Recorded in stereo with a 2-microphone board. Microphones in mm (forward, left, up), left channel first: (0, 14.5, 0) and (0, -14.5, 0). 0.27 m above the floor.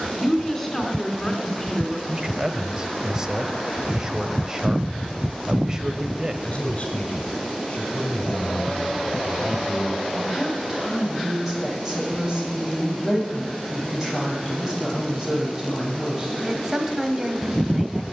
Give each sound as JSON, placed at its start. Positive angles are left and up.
{"t": 0.2, "sound": "a woman speaking", "side_deg": 10, "distance_m": 3.5}
{"t": 2.1, "sound": "a man speaking", "side_deg": -20, "distance_m": 0.9}
{"t": 6.4, "sound": "a man speaking", "side_deg": 35, "distance_m": 2.5}
{"t": 10.1, "sound": "a woman speaking", "side_deg": -15, "distance_m": 9.0}
{"t": 16.4, "sound": "a woman speaking", "side_deg": -15, "distance_m": 1.6}